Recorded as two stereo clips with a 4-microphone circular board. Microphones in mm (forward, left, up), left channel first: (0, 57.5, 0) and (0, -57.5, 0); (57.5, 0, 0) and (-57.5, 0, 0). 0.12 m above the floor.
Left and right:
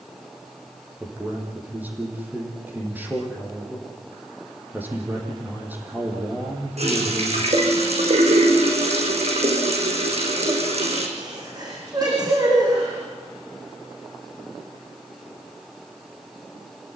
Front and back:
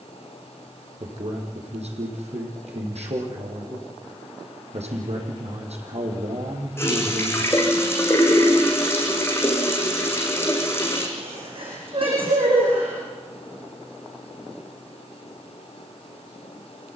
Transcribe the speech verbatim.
The breath of his leadership came short, however, as he recognized how long he had waited.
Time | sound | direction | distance
1.0 | a man speaking | 165° right | 5.5 m
6.8 | a running tap | 70° right | 4.5 m
11.2 | a sneeze | 145° right | 6.5 m